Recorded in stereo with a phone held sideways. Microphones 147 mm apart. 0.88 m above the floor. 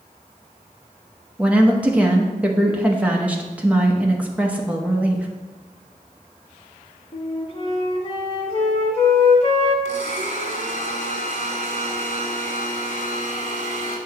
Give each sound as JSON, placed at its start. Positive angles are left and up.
{"t": 1.4, "sound": "a woman speaking", "side_deg": -10, "distance_m": 0.8}
{"t": 7.1, "sound": "a flute", "side_deg": 45, "distance_m": 1.3}
{"t": 9.8, "sound": "a blender", "side_deg": 60, "distance_m": 2.0}